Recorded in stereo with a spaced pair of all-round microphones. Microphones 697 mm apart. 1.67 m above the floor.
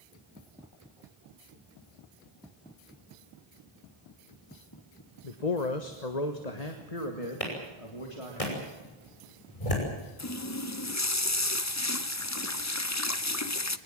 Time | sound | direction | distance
5.2 | a man speaking | 65° left (ahead or behind) | 1.4 m
7.4 | a clap | 55° left (ahead or behind) | 6 m
10.2 | a running tap | 25° left (ahead or behind) | 0.8 m